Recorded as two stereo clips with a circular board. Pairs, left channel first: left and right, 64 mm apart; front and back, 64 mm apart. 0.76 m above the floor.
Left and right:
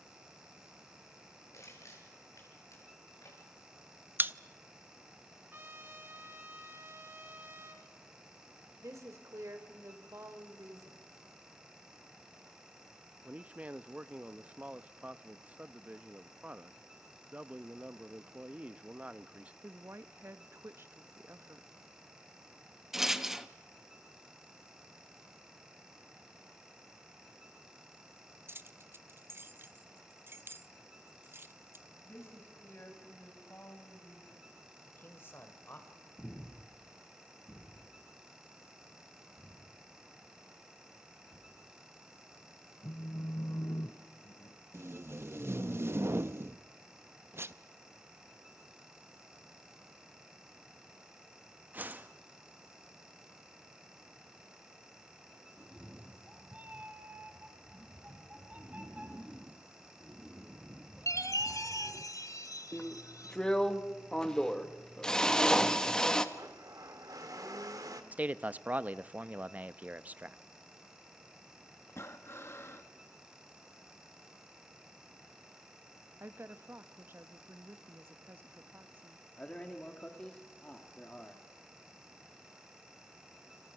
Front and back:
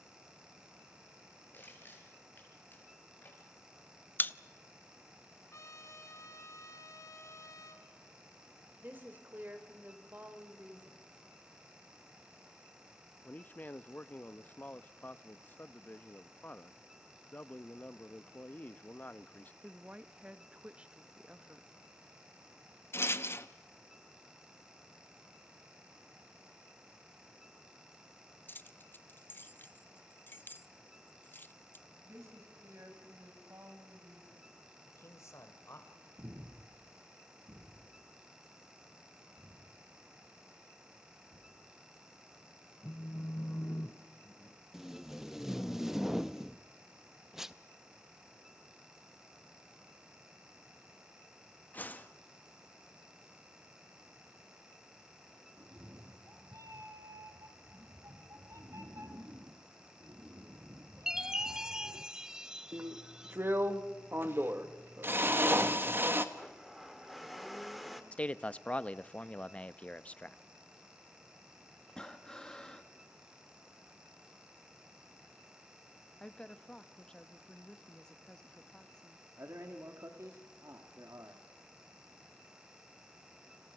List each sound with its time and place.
1.5 s crushing: 55° left, 5.5 m
4.2 s a pop: 45° right, 0.5 m
5.5 s a trumpet: 35° right, 2.5 m
8.8 s a woman speaking: 125° right, 2.5 m
13.2 s a man speaking: 40° right, 0.6 m
19.6 s a woman speaking: 115° right, 0.7 m
22.9 s a rattle: 10° right, 0.9 m
28.5 s keys jangling: 50° right, 0.7 m
32.0 s a woman speaking: 140° left, 5 m
34.9 s a man speaking: 40° left, 2.5 m
36.2 s breathing: 160° left, 5 m
42.8 s a phone buzzing: 70° left, 1.0 m
44.7 s tape being pulled: 100° right, 0.5 m
51.7 s a whoosh: 45° right, 1.0 m
55.6 s a cat meowing: 155° right, 2 m
61.1 s a chime: 100° left, 0.7 m
62.7 s a drill: 165° left, 1.3 m
66.3 s a blender: 90° right, 1.7 m
68.1 s a man speaking: 50° right, 0.6 m
71.9 s breathing: 75° left, 1.4 m
76.2 s a woman speaking: 70° right, 0.9 m
79.4 s a man speaking: 160° left, 2 m